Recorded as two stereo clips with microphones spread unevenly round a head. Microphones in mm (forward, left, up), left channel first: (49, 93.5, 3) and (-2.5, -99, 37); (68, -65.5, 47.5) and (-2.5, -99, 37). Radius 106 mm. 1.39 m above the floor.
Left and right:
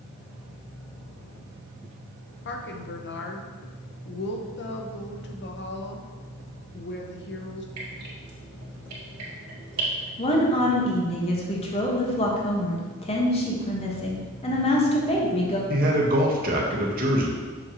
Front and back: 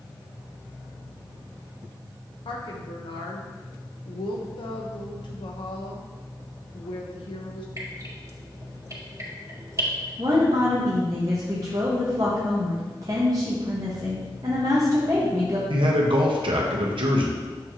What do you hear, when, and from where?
2.5 s a woman speaking: 55° left, 1.1 m
7.8 s dripping: 105° right, 2.5 m
10.2 s a woman speaking: 140° left, 1.3 m
15.7 s a man speaking: 155° right, 1.4 m